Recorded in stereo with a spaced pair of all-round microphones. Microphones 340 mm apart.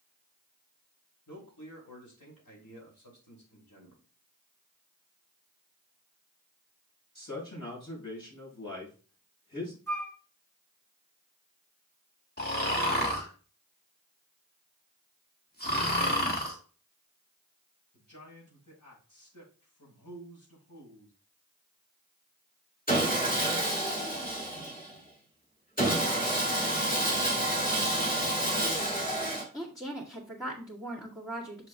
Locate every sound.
1.3 s a man speaking: 75° left (ahead or behind), 3 m
7.2 s a man speaking: 65° left (ahead or behind), 5 m
9.9 s a flute: 5° left (ahead or behind), 1.9 m
12.4 s snoring: 30° left (ahead or behind), 1.6 m
17.9 s a man speaking: 70° left (ahead or behind), 5.5 m
22.9 s sawing: 25° left (ahead or behind), 2.5 m
29.5 s a woman speaking: 10° left (ahead or behind), 1.9 m